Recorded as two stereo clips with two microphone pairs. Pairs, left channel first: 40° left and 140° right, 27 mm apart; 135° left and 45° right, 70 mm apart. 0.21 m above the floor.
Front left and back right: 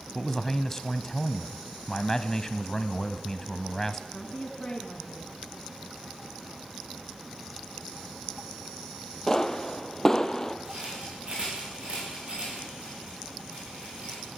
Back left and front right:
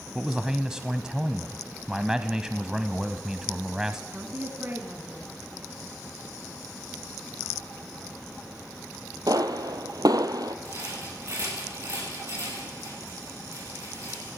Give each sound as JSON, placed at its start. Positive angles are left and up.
{"t": 0.1, "sound": "a man speaking", "azimuth_deg": 5, "distance_m": 1.0}
{"t": 4.1, "sound": "a woman speaking", "azimuth_deg": 0, "distance_m": 1.6}
{"t": 9.3, "sound": "a pop", "azimuth_deg": -35, "distance_m": 1.1}
{"t": 10.7, "sound": "a rattle", "azimuth_deg": -90, "distance_m": 8.5}